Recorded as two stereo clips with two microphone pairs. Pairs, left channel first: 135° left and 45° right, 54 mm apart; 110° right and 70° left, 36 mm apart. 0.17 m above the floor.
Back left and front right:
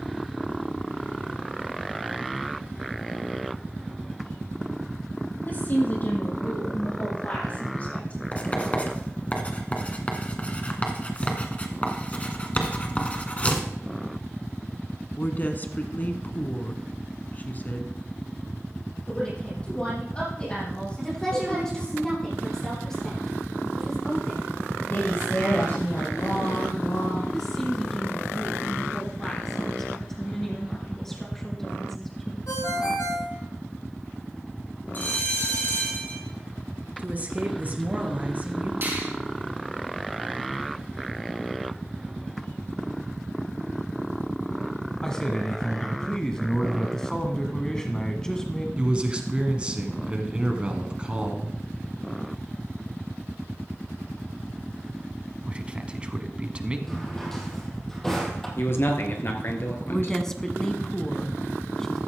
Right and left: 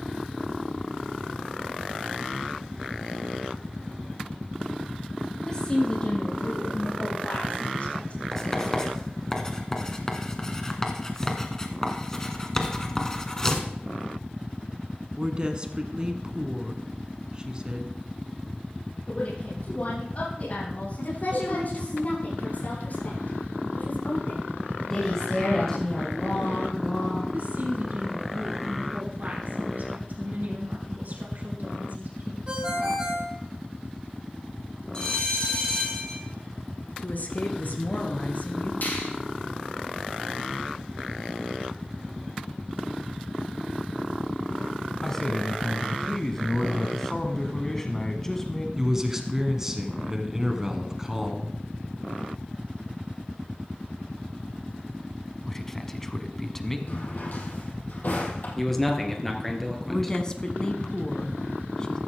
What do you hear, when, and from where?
5.5 s a woman speaking: straight behind, 6 m; by 8.2 s 160° right, 9 m
8.3 s writing: 175° right, 1.7 m
15.2 s a woman speaking: 110° left, 1.4 m
19.1 s a woman speaking: 155° right, 6 m
21.0 s a woman speaking: 145° right, 9 m
24.9 s a woman speaking: 175° left, 5.5 m
27.3 s a woman speaking: 55° left, 3 m
32.5 s a ringtone: 130° left, 3.5 m
34.9 s a bell: 175° right, 6 m
37.0 s a woman speaking: 95° right, 2.5 m
38.8 s a finger snap: 85° right, 6.5 m
45.0 s a man speaking: 170° right, 1.3 m
48.8 s a man speaking: 5° left, 1.8 m
55.5 s a man speaking: 45° right, 1.1 m
56.9 s a drawer: 140° right, 3.5 m
58.6 s a man speaking: 165° left, 2.5 m
59.9 s a woman speaking: 155° right, 1.4 m